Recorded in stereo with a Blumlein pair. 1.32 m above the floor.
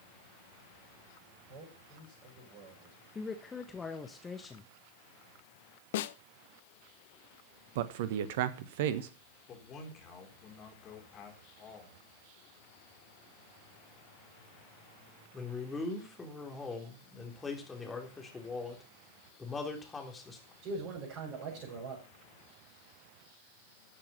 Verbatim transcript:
All things of the world. We recur to our illustration. But for the attractive face. But one cow will not go at all. When removed from her home and placed on the artificial wallet, the mother Thomasus. She was one of the kind that likes to grow up.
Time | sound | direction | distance
1.5 | a man speaking | 40° right | 7 m
3.1 | a man speaking | 15° left | 1.4 m
5.9 | a snare drum | 55° left | 0.6 m
7.8 | a man speaking | 50° right | 1.2 m
9.5 | a man speaking | 30° left | 4.5 m
15.3 | a man speaking | 10° left | 3.5 m
20.6 | a man speaking | 40° right | 6 m